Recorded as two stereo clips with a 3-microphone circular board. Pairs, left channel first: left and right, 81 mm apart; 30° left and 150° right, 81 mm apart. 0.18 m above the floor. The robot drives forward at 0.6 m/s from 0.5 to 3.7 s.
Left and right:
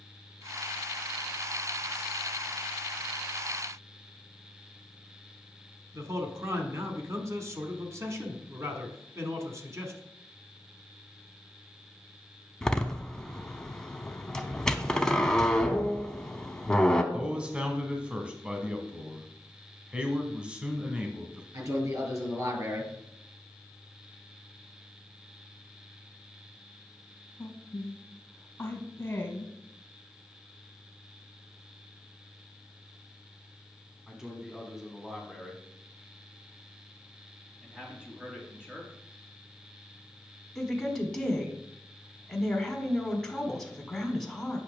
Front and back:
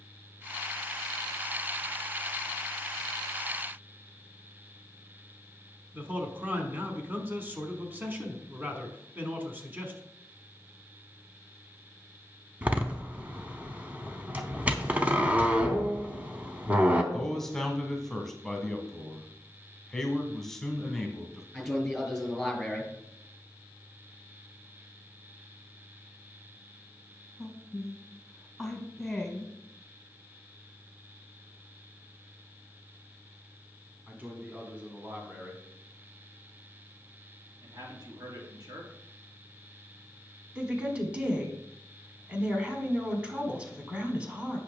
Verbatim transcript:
The thought of crime now becomes a sort of obsession, or rather, an auto-suggestion. Though astounded at first by the uproar, Hayward was soon enabled to I joined the others in the library. Help me, I beg. I joined the others in the library. And haven't you heard it from chirp? They've begun to dig, and they are having their own troubles, for the ground is hard.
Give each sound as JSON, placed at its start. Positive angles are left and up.
{"t": 5.9, "sound": "a man speaking", "azimuth_deg": -100, "distance_m": 1.3}
{"t": 12.6, "sound": "a door slam", "azimuth_deg": 160, "distance_m": 0.8}
{"t": 17.1, "sound": "a man speaking", "azimuth_deg": -45, "distance_m": 1.0}
{"t": 21.5, "sound": "a man speaking", "azimuth_deg": -60, "distance_m": 2.5}
{"t": 27.4, "sound": "a woman speaking", "azimuth_deg": 110, "distance_m": 1.4}
{"t": 34.1, "sound": "a man speaking", "azimuth_deg": -170, "distance_m": 1.3}
{"t": 37.6, "sound": "a man speaking", "azimuth_deg": -160, "distance_m": 3.0}
{"t": 40.5, "sound": "a woman speaking", "azimuth_deg": 165, "distance_m": 1.3}